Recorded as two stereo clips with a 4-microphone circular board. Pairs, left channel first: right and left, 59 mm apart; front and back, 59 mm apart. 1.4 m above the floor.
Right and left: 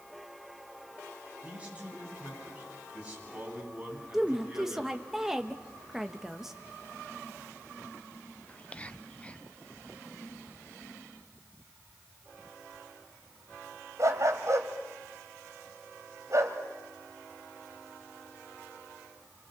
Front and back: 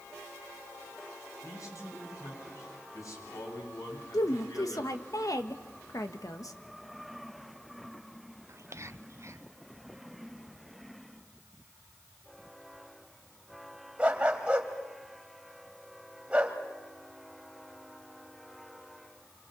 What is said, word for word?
These two reflectors, this falling one and you the other. So I beg, cried the ghost.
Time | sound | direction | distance
1.4 | a man speaking | 25° left | 9.5 m
4.1 | a woman speaking | 10° left | 1.6 m
8.5 | whispering | 155° right | 0.8 m
14.0 | a dog barking | 105° left | 2.5 m